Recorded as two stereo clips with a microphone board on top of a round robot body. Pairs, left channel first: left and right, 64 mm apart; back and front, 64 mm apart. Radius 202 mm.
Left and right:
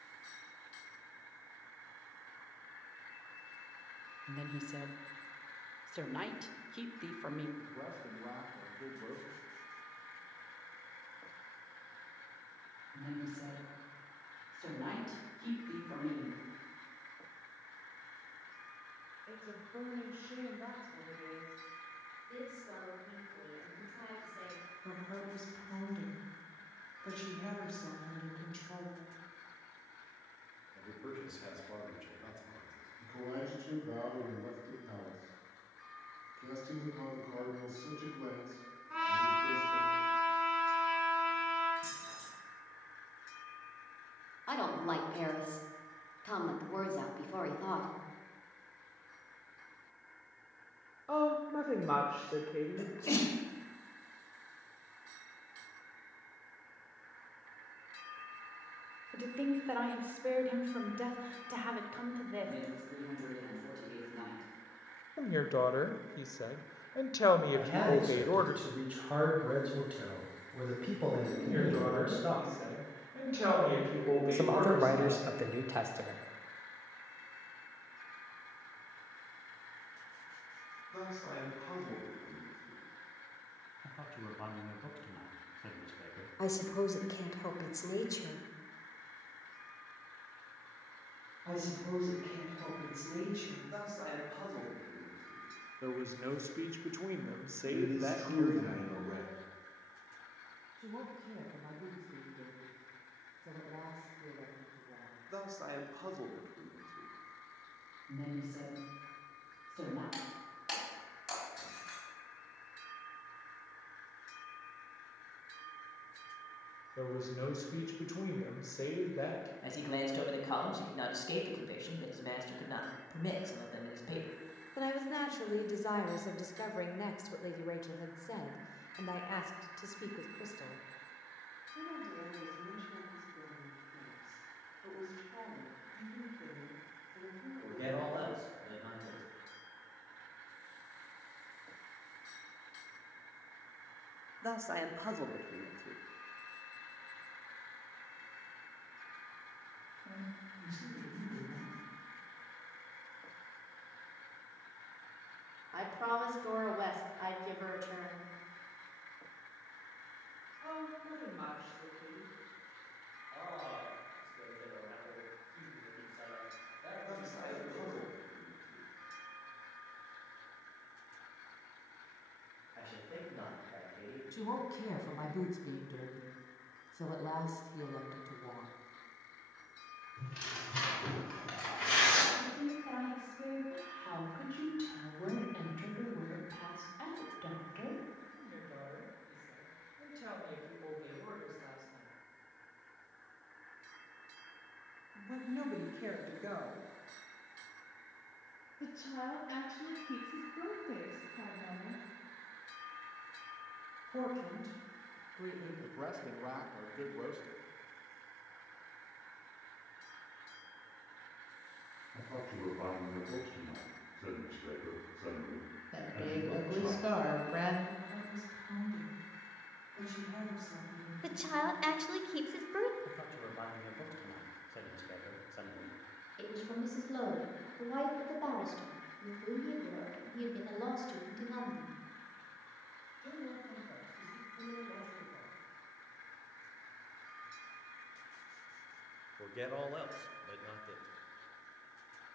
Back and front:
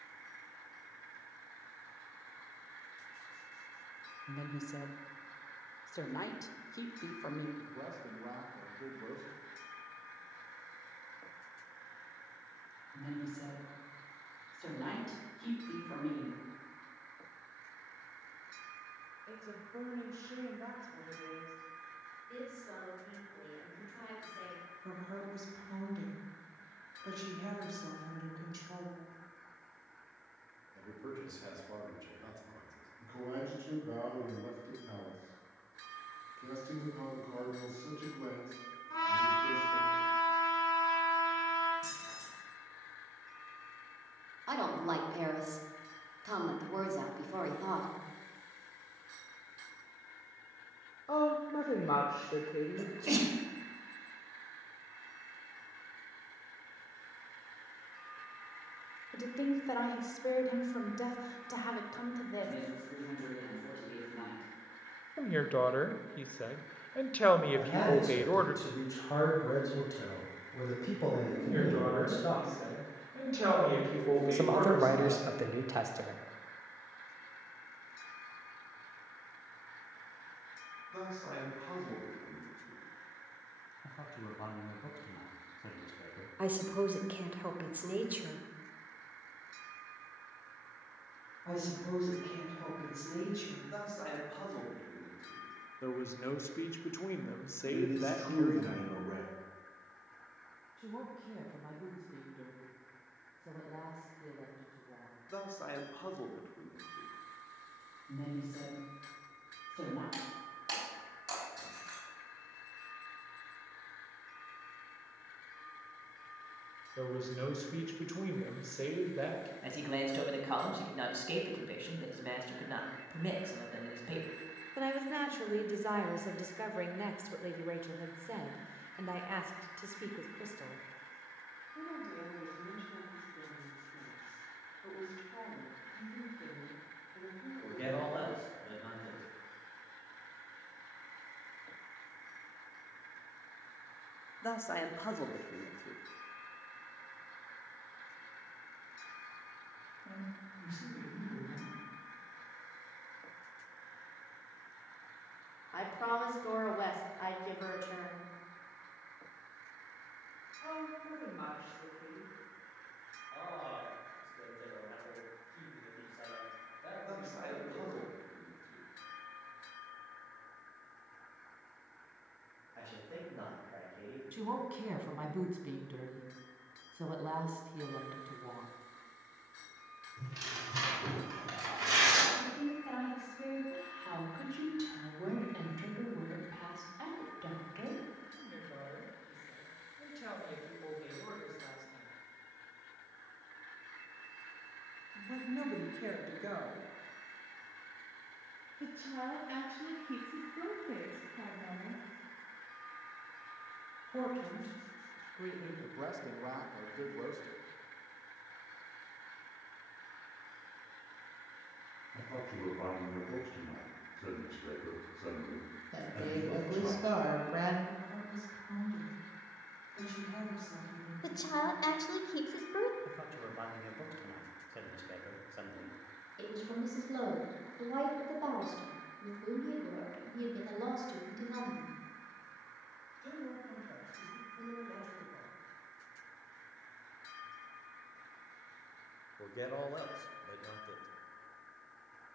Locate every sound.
4.3 s a woman speaking: 165° right, 0.8 m
7.6 s a man speaking: 20° right, 1.1 m
12.9 s a woman speaking: 100° right, 4.5 m
19.3 s a woman speaking: 30° right, 1.4 m
22.3 s a woman speaking: 105° right, 4.5 m
24.8 s a woman speaking: 10° left, 2 m
30.8 s a man speaking: 10° right, 2 m
33.0 s a man speaking: 50° right, 2.5 m
38.9 s a trumpet: 165° right, 1.4 m
41.8 s keys jangling: 140° right, 4 m
44.5 s a woman speaking: 25° left, 1.4 m
51.1 s a woman speaking: 170° right, 0.6 m
52.8 s a sneeze: 40° left, 1.6 m
59.1 s a woman speaking: 150° right, 1.0 m
62.4 s a man speaking: 115° right, 2.5 m
65.2 s a woman speaking: 115° left, 0.5 m
67.5 s a man speaking: 160° right, 1.3 m
71.4 s a woman speaking: 35° right, 3 m
74.3 s a man speaking: 40° right, 0.5 m
80.9 s a man speaking: 40° left, 3 m
83.8 s a man speaking: 170° left, 0.7 m
86.4 s a woman speaking: 65° left, 0.9 m
91.5 s a woman speaking: 135° right, 3 m
93.7 s a man speaking: 100° right, 3 m
95.8 s a man speaking: 135° right, 0.9 m
97.7 s a man speaking: 45° right, 1.5 m
100.8 s a woman speaking: 85° right, 1.1 m
105.3 s a man speaking: 125° right, 1.0 m
108.1 s a woman speaking: 100° right, 2.5 m
110.1 s breaking glass: 5° right, 4 m
117.0 s a man speaking: 50° left, 1.3 m
119.6 s a man speaking: 55° left, 1.5 m
124.8 s a woman speaking: 55° left, 0.8 m
131.8 s a woman speaking: 110° right, 2 m
137.6 s a man speaking: 110° right, 1.7 m
144.4 s a man speaking: 130° right, 0.7 m
150.1 s a woman speaking: 110° right, 3 m
155.7 s a woman speaking: 130° right, 1.3 m
160.6 s a woman speaking: 120° right, 3 m
163.3 s a man speaking: 135° right, 4 m
167.0 s a man speaking: 45° left, 2.0 m
172.8 s a man speaking: 35° right, 1.8 m
174.3 s a woman speaking: 60° left, 1.5 m
180.2 s tearing paper: 15° left, 3.5 m
182.3 s a woman speaking: 90° right, 3 m
183.7 s a woman speaking: 25° left, 3 m
188.4 s a woman speaking: 90° right, 2 m
195.2 s a woman speaking: 40° right, 1.3 m
198.8 s a woman speaking: 50° left, 2.5 m
204.1 s a man speaking: 65° right, 1.8 m
205.8 s a man speaking: 15° right, 1.1 m
212.1 s a man speaking: 145° right, 3.5 m
215.9 s a woman speaking: 20° right, 1.4 m
217.8 s a woman speaking: 100° right, 4.5 m
221.2 s a woman speaking: 170° right, 0.8 m
223.1 s a man speaking: 45° left, 1.6 m
226.4 s a woman speaking: 5° left, 2 m
233.2 s a man speaking: 25° left, 3 m
239.4 s a man speaking: 170° right, 0.8 m